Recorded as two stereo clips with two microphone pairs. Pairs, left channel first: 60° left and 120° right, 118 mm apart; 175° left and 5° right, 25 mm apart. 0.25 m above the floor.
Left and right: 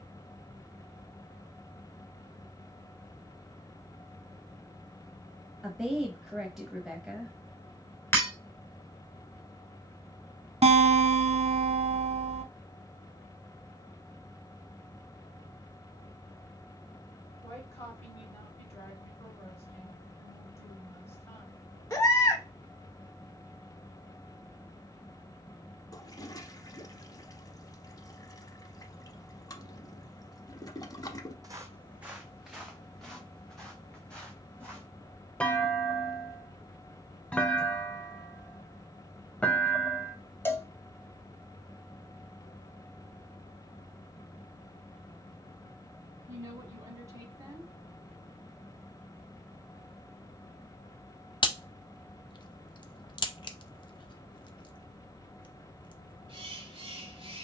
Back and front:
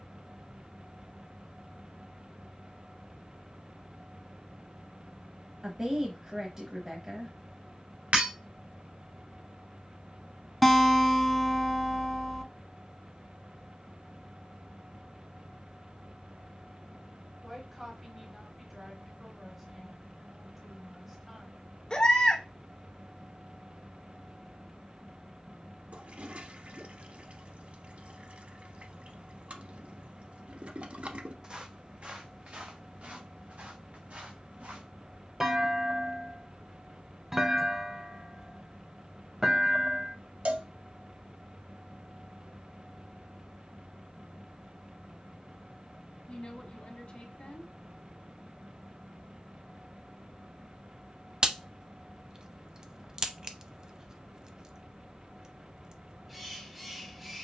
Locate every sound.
5.6 s a woman speaking: 35° right, 1.0 m
8.1 s breaking glass: 10° right, 2 m
10.6 s a guitar: 100° right, 0.7 m
17.4 s a woman speaking: 60° left, 1.2 m
21.9 s a baby crying: 120° left, 1.0 m
25.9 s a toilet flushing: 10° left, 0.5 m
31.4 s footsteps: 65° right, 0.6 m; by 34.9 s 20° right, 3 m
35.4 s a clunk: 10° left, 0.6 m
40.5 s a cowbell: 5° right, 0.6 m
46.3 s a woman speaking: 175° right, 1.4 m
51.4 s a crack: 40° left, 0.5 m
56.3 s a bird: 90° right, 1.1 m